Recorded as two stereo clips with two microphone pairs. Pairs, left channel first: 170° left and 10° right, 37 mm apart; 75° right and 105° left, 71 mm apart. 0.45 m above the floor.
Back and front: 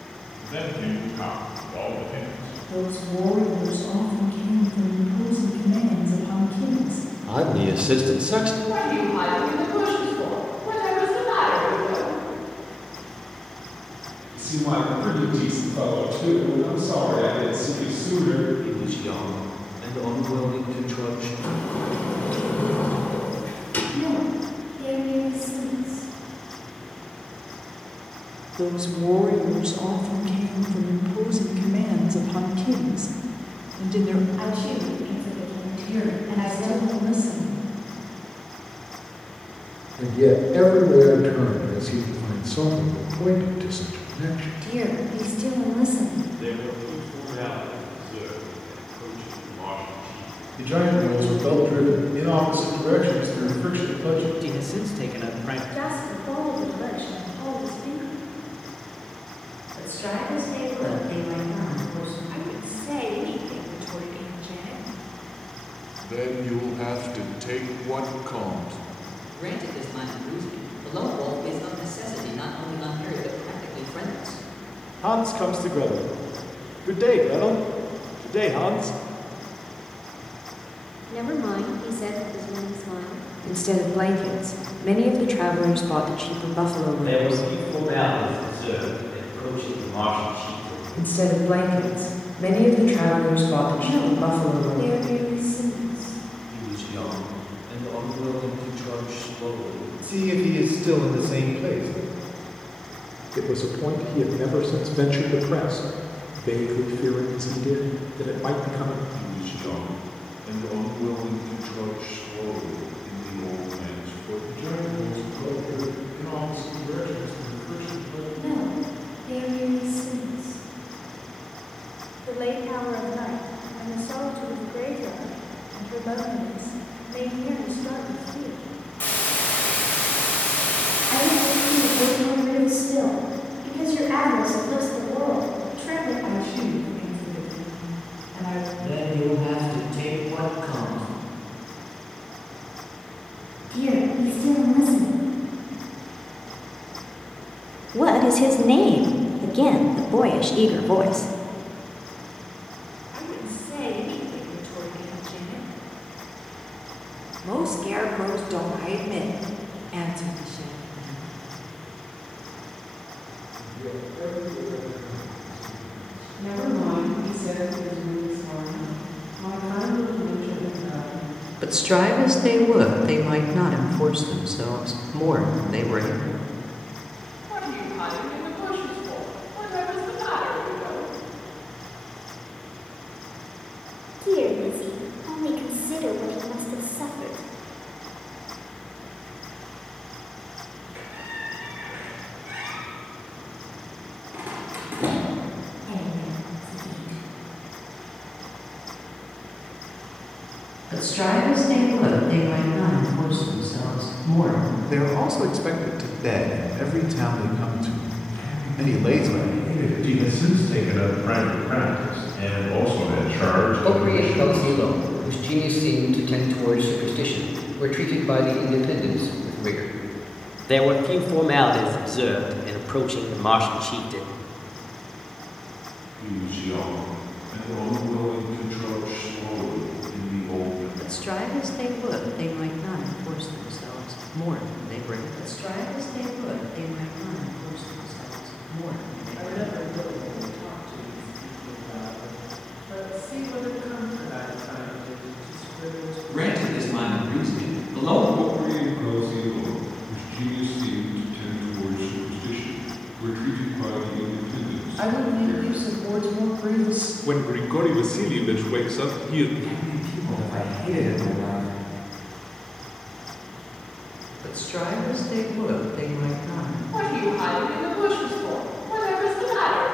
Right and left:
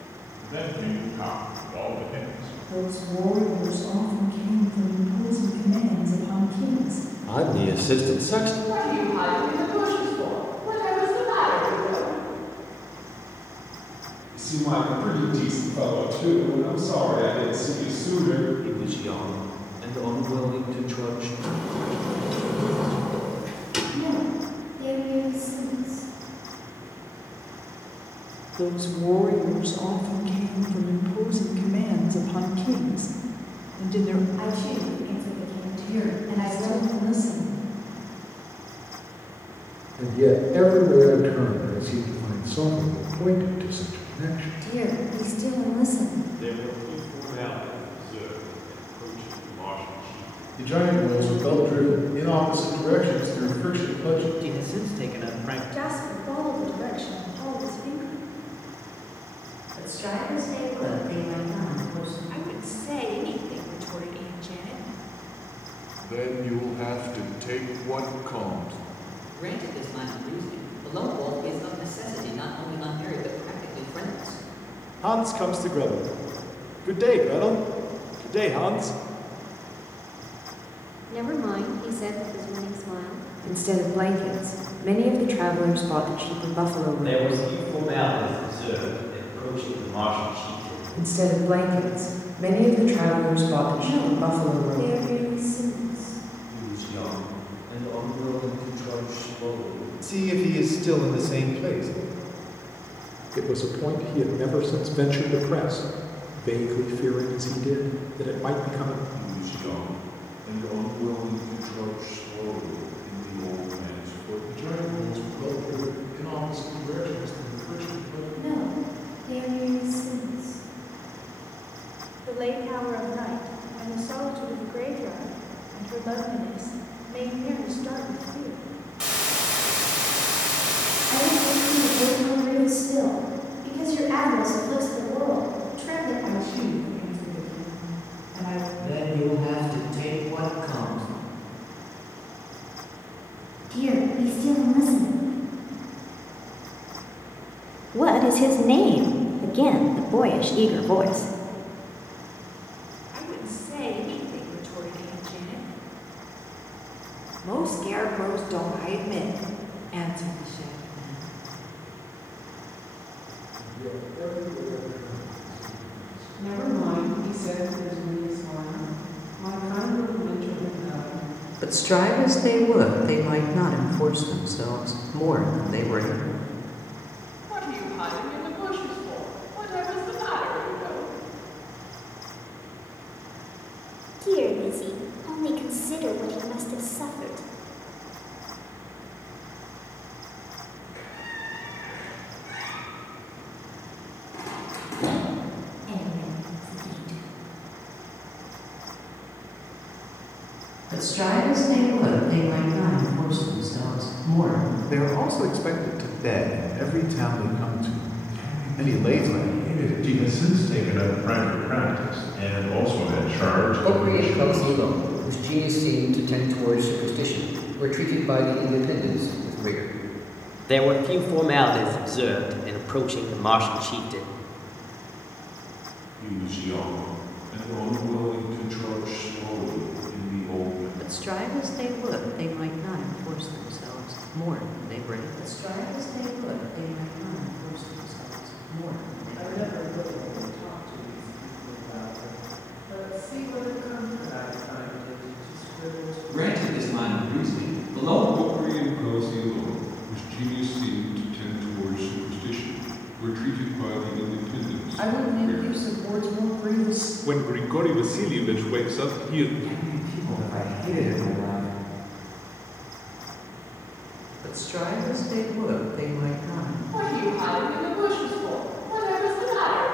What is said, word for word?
Then came the cock and all the hens. Those warriors often came from imposing commands upon kings. I'm the assistant sexton. What are you hiding in the bushes for? Whatever's the matter with you? You seem like a pretty decent fellow, too. I'm sorry I didn't see you sooner. He was young and unwilling to trudge. No, they're mere sins. Those warriors often came from imposing commands upon kings, and in their I choose to answer the king here, and I still listen. And yet, everywhere I turned, I seemed to find something that pointed to such a connection. Dear, be still and listen. There were peaceful valleys observed approaching the martial chief. The giant wheels were belt-driven in opposite directions through friction clutching. He has since taken up Frank. Just follow the direction of Paul's finger. But strive as they would, they might not. I wouldn't say anything, retorted Aunt Janet. Then you will have to take what comes. Granted this line of reasoning, the lone wolf is of necessity not only unmarried but practically friendless. Hans comes to Gretel. Good day, Gretel. Good day, Hans. Never mind, he said with his winning smile. Instead of blankets, many of the travelers bought the cheaper buffalo robes. There was beautiful valleys observed approaching the martial chief. Instead of blankets, many of the travelers bought the cheaper buffalo robes. They are merely symbols. He was young and unwilling to trudge slowly. See if he is still in the same place. It was a point he had never since ventured to press, vaguely fearing as he did that it might become a... He was young and unwilling to trudge slowly in the old man's foot. The giant was broken in opposite directions from the Christian foot. No, they are merely sins. The late hour of night and the solitude of the graveyard and her loneliness made Mary start with fear. I don't want you to go home very still, because your avarice afflicts the world. Trembling I choose, answered the king, and I will. Then you'll have to take what comes. Dear, be still and listen. What is his name? Again, the boyish, eager voice. I wouldn't say anything, retorted Aunt Janet. Most scarecrows don't, I admit, answered the shaggy man. Never mind, he said with his winning smile. My kind little winter went out. But strive as they would, they might not enforce themselves more than they were able. What are you hiding in the bushes for? Whatever's the matter with you? Dear Lizzie, only consider what he must have suffered. But strive as they would, they might not enforce themselves more. They are also expected to beg in every town they come to. And he lays like he has since taken up private practice and also had charge. Okri and Pelzilo, whose genius seemed to tend towards superstition, were treated by the independents with rigor. There were few formalities observed in approaching the martial chieftain. He was young and unwilling to trudge slowly. But strive as they would, they might not enforce themselves more than they were. But strive as they would, they might not enforce themselves more than they were. I never really talk to these people about it, but see what it comes to that time to just granted this line of reasoning, the lone Okri and Pelzilo, whose genius seemed to tend towards superstition, were treated by the independents. I would need use of words more grievous. When Grigory Vasilievich wakes up, he is... I hated it alive. But strive as they would, they might not. What are you hiding in the bushes for? Whatever's the matter?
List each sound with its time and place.
0.4 s a man speaking: 125° left, 2.5 m; by 2.6 s 170° right, 1.4 m
2.7 s a woman speaking: 155° left, 2 m
7.3 s a man speaking: 40° right, 1.0 m
8.7 s a woman speaking: 120° left, 2 m
14.3 s a man speaking: 50° left, 3 m
18.6 s a man speaking: 160° left, 1.5 m
21.4 s a sliding door: 175° right, 0.9 m
23.9 s a woman speaking: 70° left, 4 m
28.6 s a woman speaking: 35° right, 0.9 m
34.4 s a woman speaking: 50° left, 3 m
35.8 s a woman speaking: 70° right, 2.5 m
40.0 s a man speaking: 105° left, 1.3 m
44.6 s a woman speaking: 65° right, 1.3 m
46.4 s a man speaking: 25° right, 1.6 m
50.6 s a man speaking: 20° right, 1.9 m
54.4 s a man speaking: 75° left, 0.8 m
55.7 s a woman speaking: 155° right, 2 m
59.8 s a woman speaking: 165° left, 2.5 m
62.3 s a woman speaking: 5° right, 1.2 m
66.0 s a man speaking: 120° right, 0.9 m
69.4 s a man speaking: 130° right, 1.7 m
75.0 s a man speaking: 165° right, 0.8 m
81.1 s a woman speaking: 165° left, 0.8 m
83.4 s a woman speaking: 115° left, 0.8 m
87.0 s a man speaking: straight behind, 3 m
90.9 s a woman speaking: 155° left, 1.7 m
93.8 s a woman speaking: 140° left, 1.0 m
96.5 s a man speaking: 100° right, 2.5 m
100.0 s a man speaking: 15° left, 1.5 m
103.3 s a man speaking: 150° right, 0.9 m
109.1 s a man speaking: 120° left, 1.7 m
114.5 s a man speaking: 170° right, 3 m
118.4 s a woman speaking: 70° left, 3.5 m
122.3 s a woman speaking: 175° left, 1.3 m
129.0 s a hiss: straight behind, 2 m
131.1 s a woman speaking: 50° left, 4 m
136.2 s a woman speaking: 135° left, 2.5 m
138.8 s a man speaking: 115° right, 3.5 m
143.7 s a woman speaking: 150° right, 3.5 m
147.9 s a woman speaking: 125° right, 0.8 m
153.1 s a woman speaking: 150° right, 1.4 m
157.4 s a woman speaking: 45° right, 0.8 m
163.6 s a man speaking: 30° left, 3.5 m
166.4 s a woman speaking: 30° left, 2.5 m
171.6 s a woman speaking: 70° right, 1.0 m
177.5 s a woman speaking: 150° right, 2 m
184.2 s a woman speaking: 5° left, 1.1 m
190.9 s a squeak: 35° right, 2 m
195.9 s a woman speaking: 160° right, 3.5 m
200.9 s a woman speaking: 120° left, 3.5 m
204.9 s a man speaking: 50° right, 1.1 m
208.3 s a man speaking: 170° right, 3 m
210.0 s a man speaking: 150° right, 3 m
213.8 s a man speaking: 130° left, 1.5 m
220.7 s a man speaking: 135° right, 0.7 m
226.2 s a man speaking: 155° right, 2 m
231.0 s a woman speaking: 150° left, 0.8 m
235.3 s a woman speaking: 105° left, 1.9 m
239.4 s a woman speaking: 80° right, 2.5 m
246.3 s a man speaking: 80° left, 3.5 m
248.3 s a man speaking: 10° left, 2.5 m
255.0 s a woman speaking: 35° left, 1.9 m
257.2 s a man speaking: 145° left, 0.9 m
259.6 s a man speaking: 75° left, 3 m
264.4 s a woman speaking: 135° left, 1.7 m
266.9 s a woman speaking: 100° left, 3 m